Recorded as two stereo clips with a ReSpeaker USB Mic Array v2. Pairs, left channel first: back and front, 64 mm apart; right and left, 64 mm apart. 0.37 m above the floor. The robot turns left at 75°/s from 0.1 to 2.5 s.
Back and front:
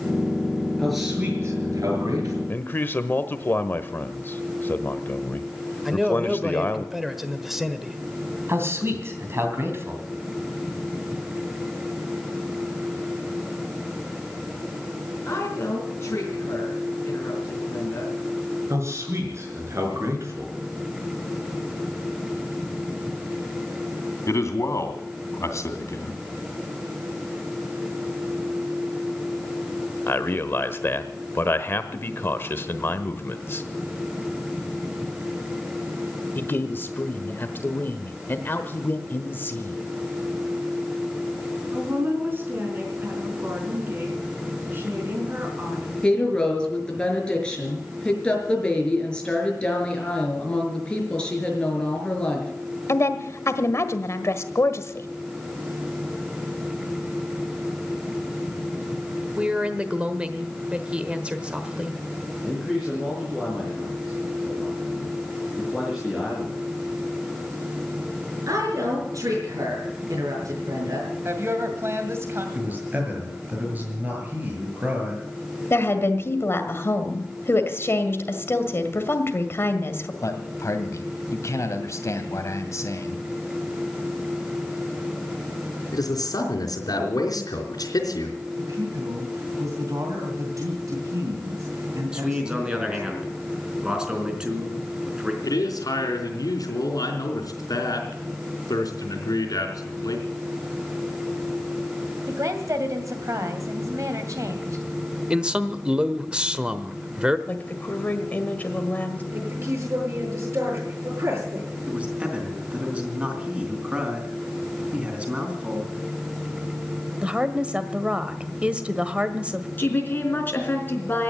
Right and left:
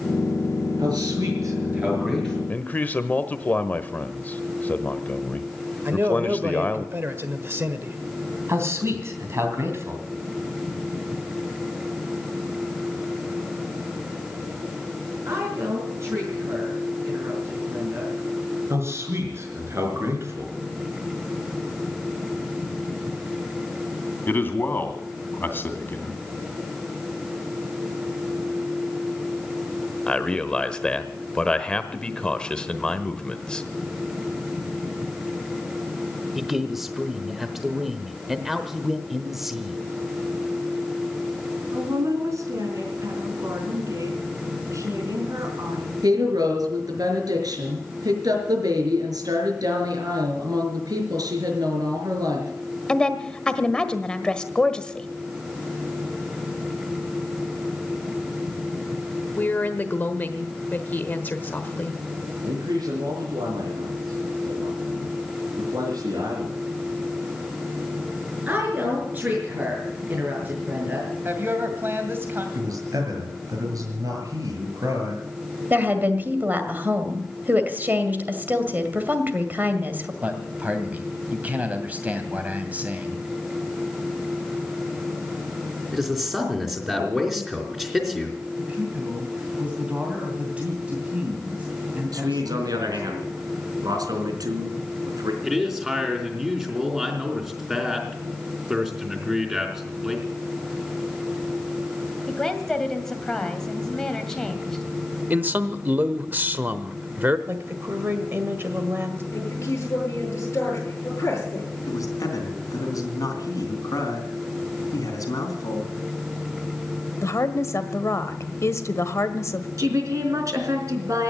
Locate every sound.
0.8 s a man speaking: 100° left, 6.5 m; by 2.4 s 20° right, 6.5 m
2.5 s a man speaking: 140° right, 1.2 m
5.8 s a man speaking: 80° left, 1.5 m
8.5 s a man speaking: 45° left, 3.5 m
15.2 s a woman speaking: 130° left, 5 m
18.7 s a man speaking: 40° left, 5 m
24.3 s a man speaking: 145° right, 2.5 m
30.1 s a man speaking: 160° right, 1.2 m
36.4 s a man speaking: 175° left, 1.2 m
41.7 s a woman speaking: 55° left, 5 m
46.0 s a woman speaking: 105° left, 5 m
52.9 s a woman speaking: 165° right, 1.4 m
59.3 s a woman speaking: 60° right, 1.3 m
62.5 s a man speaking: 85° left, 4.5 m
68.5 s a woman speaking: 25° left, 5.5 m
71.2 s a woman speaking: 40° left, 2.5 m
72.5 s a man speaking: 60° left, 7 m
75.7 s a woman speaking: 145° left, 2.0 m
80.2 s a man speaking: 155° left, 2.5 m
85.9 s a man speaking: 175° left, 4 m
88.6 s a man speaking: 20° left, 2.5 m
92.1 s a man speaking: 75° left, 4 m
95.4 s a man speaking: 170° left, 4.5 m
102.3 s a woman speaking: 10° right, 2.5 m
105.3 s a man speaking: 60° left, 0.9 m
107.5 s a woman speaking: 125° left, 1.9 m
109.3 s a woman speaking: 40° right, 8.5 m
111.9 s a man speaking: 65° right, 3.5 m
117.2 s a woman speaking: 65° right, 1.2 m
119.8 s a woman speaking: 120° left, 3.5 m